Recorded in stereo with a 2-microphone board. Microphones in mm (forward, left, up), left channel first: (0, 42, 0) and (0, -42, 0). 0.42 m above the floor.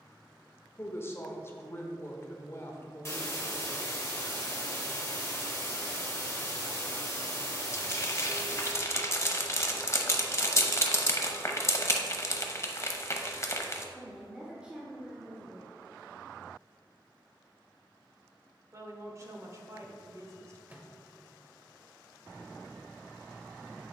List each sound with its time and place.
0.8 s a woman speaking: 30° left (ahead or behind), 1.0 m
3.0 s a hiss: 30° left (ahead or behind), 1.5 m
7.7 s frying: 35° left (ahead or behind), 0.8 m
13.9 s a woman speaking: 15° right (ahead or behind), 1.4 m
18.7 s a woman speaking: 35° right (ahead or behind), 1.0 m
20.7 s a microwave: 15° right (ahead or behind), 1.2 m